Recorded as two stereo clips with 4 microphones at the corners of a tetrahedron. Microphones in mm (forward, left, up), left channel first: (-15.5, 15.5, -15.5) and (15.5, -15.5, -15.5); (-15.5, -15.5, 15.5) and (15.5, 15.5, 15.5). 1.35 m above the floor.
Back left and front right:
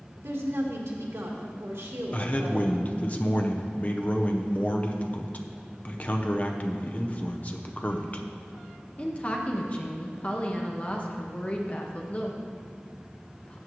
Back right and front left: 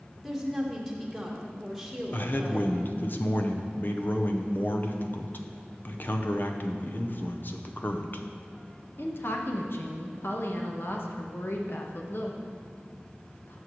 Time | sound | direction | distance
0.2 | a woman speaking | 45° right | 1.6 m
2.1 | a man speaking | 175° right | 0.8 m
9.0 | a woman speaking | 170° right | 1.2 m